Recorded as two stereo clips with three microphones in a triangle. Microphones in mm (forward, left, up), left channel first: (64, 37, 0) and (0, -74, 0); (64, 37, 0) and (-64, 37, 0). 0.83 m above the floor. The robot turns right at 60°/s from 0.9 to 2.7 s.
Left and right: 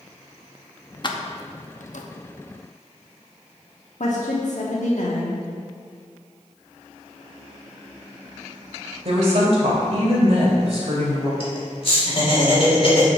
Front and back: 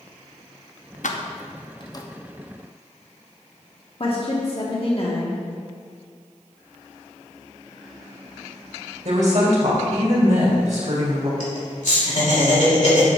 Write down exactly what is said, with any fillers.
Question seventy-nine. There was some talk even then of skirting the road.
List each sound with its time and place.
1.0 s keys jangling: 5° left, 0.7 m; by 2.1 s 65° left, 0.7 m
4.0 s a woman speaking: 45° left, 1.3 m
9.1 s a woman speaking: 155° right, 2.5 m
11.4 s laughter: 15° left, 3 m